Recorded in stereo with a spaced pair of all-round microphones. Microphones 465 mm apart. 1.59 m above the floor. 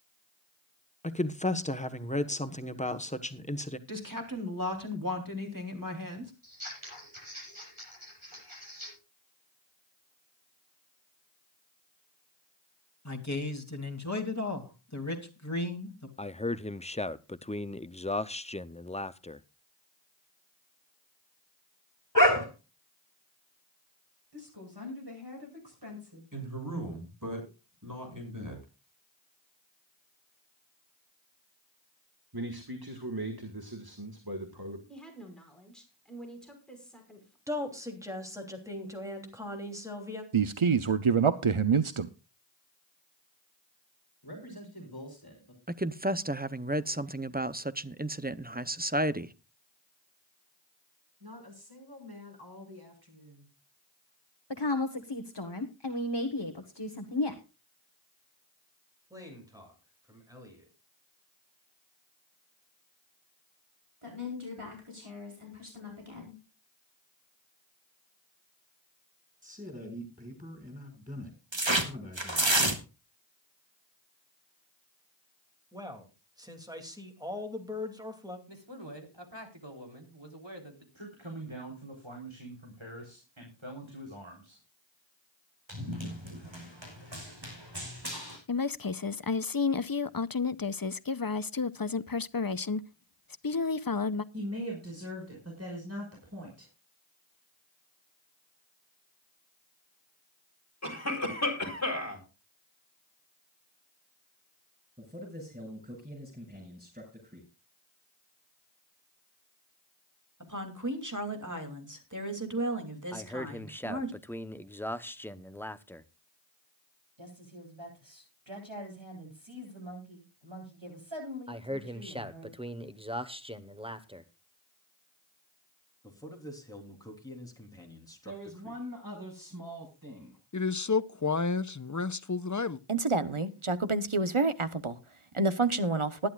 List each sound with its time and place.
1.0 s a woman speaking: 15° left (ahead or behind), 1.2 m
3.9 s a woman speaking: 40° right (ahead or behind), 3.5 m
6.4 s scissors: 75° right (ahead or behind), 8.5 m
13.1 s a man speaking: 35° left (ahead or behind), 3 m
16.2 s a man speaking: 15° left (ahead or behind), 0.6 m
22.1 s a dog barking: 40° left (ahead or behind), 4 m
24.3 s a woman speaking: 50° right (ahead or behind), 6.5 m
26.3 s a man speaking: 40° right (ahead or behind), 7.5 m
32.3 s a man speaking: 45° right (ahead or behind), 1.9 m
34.9 s a woman speaking: centre (ahead or behind), 5.5 m
37.5 s a woman speaking: 5° right (ahead or behind), 3 m
40.3 s a man speaking: 80° right, 0.7 m
44.2 s a man speaking: 50° left (ahead or behind), 4 m
45.7 s a woman speaking: 20° right (ahead or behind), 0.7 m
51.2 s a woman speaking: 50° right (ahead or behind), 6 m
54.5 s a woman speaking: 55° left (ahead or behind), 1.4 m
59.1 s a man speaking: 5° right (ahead or behind), 7.5 m
64.0 s a woman speaking: 85° right, 4.5 m
69.4 s a man speaking: 15° right (ahead or behind), 6 m
71.5 s tearing paper: 65° right (ahead or behind), 1.7 m
75.7 s a man speaking: 10° right (ahead or behind), 2.5 m
78.5 s a man speaking: 60° right (ahead or behind), 3.5 m
81.0 s a man speaking: 70° right (ahead or behind), 4 m
85.7 s running footsteps: 70° right (ahead or behind), 6.5 m; by 88.4 s 50° right (ahead or behind), 6.5 m
88.5 s a woman speaking: 45° left (ahead or behind), 0.7 m
94.3 s a woman speaking: 30° right (ahead or behind), 5.5 m
100.8 s a cough: 35° left (ahead or behind), 4.5 m
105.0 s a man speaking: 20° right (ahead or behind), 7.5 m
110.4 s a woman speaking: 35° right (ahead or behind), 3 m
113.1 s a man speaking: 5° left (ahead or behind), 0.8 m
117.2 s a woman speaking: 70° right (ahead or behind), 10 m
121.5 s a man speaking: 10° right (ahead or behind), 1.1 m
126.0 s a man speaking: 5° left (ahead or behind), 3.5 m
128.2 s a man speaking: 45° right (ahead or behind), 7.5 m
130.5 s a man speaking: 40° left (ahead or behind), 0.6 m
132.9 s a woman speaking: 80° right, 1.1 m